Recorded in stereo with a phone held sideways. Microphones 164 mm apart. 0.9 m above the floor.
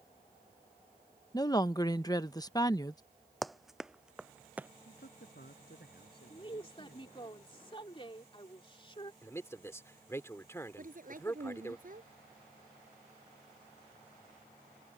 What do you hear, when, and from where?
1.3 s a woman speaking: 25° left (ahead or behind)
3.4 s running footsteps: centre (ahead or behind); by 4.7 s 10° right (ahead or behind)
4.8 s a man speaking: 80° left
6.3 s a woman speaking: 35° left (ahead or behind)
9.2 s a man speaking: 15° left (ahead or behind)
10.8 s a woman speaking: 55° right (ahead or behind)